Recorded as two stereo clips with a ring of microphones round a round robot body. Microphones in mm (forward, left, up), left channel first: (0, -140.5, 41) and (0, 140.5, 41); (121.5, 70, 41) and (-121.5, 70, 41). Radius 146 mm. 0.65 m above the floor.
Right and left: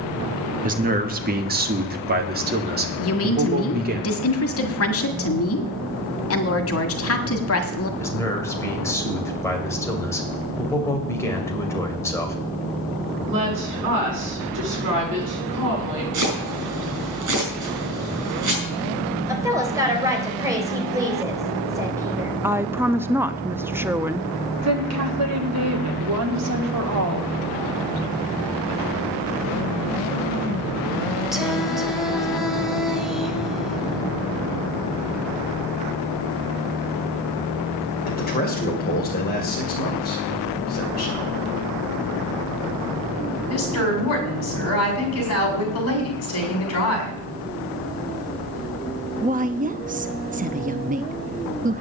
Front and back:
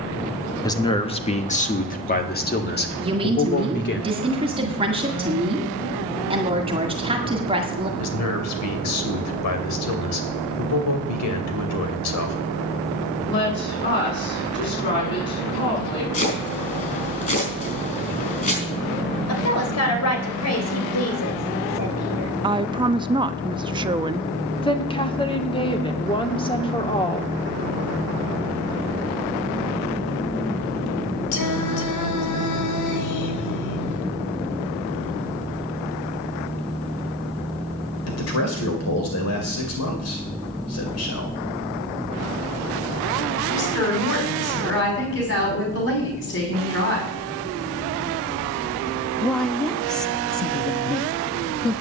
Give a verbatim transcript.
His nerves being soothed by the stillness, You he mean to will me? begin. Disinterested friendship to me? And Lord George tapped his breast and looked. His nerves being soothed by the stillness, Umbobo began to enjoy himself. Let us describe it calmly. A fellow's got a right to praise he pleases, said Peter. I promise not, Mister Sherwin. Then Catherine gave it once and for all. At the terrestrial poles, they last six months, said Michelle. Mister Morton, sir, I think is out with the ladies, taking a drive. Why, yes, said the young man.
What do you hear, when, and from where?
0.6 s a man speaking: 65° left, 1.3 m; by 4.0 s 35° left, 2.5 m
3.0 s a woman speaking: 115° right, 1.7 m
8.0 s a man speaking: 10° right, 2.5 m
13.2 s a woman speaking: 40° left, 7 m
16.1 s chopping: 60° left, 5.5 m
19.3 s a woman speaking: 10° left, 3.5 m
22.4 s a woman speaking: 155° left, 0.6 m
24.6 s a woman speaking: 70° left, 1.8 m
31.3 s singing: straight ahead, 1.3 m
38.1 s a man speaking: 30° right, 2.5 m
43.5 s a woman speaking: 50° right, 5 m
49.2 s a woman speaking: 85° left, 0.6 m